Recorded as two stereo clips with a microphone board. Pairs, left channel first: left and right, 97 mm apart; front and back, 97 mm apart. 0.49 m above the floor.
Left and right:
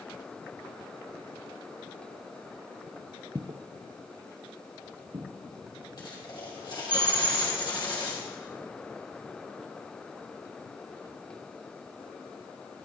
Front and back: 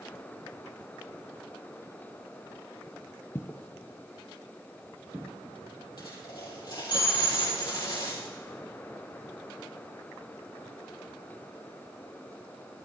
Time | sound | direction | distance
3.4 | footsteps | 60° right | 0.9 m
6.0 | a dropped coin | 45° left | 4 m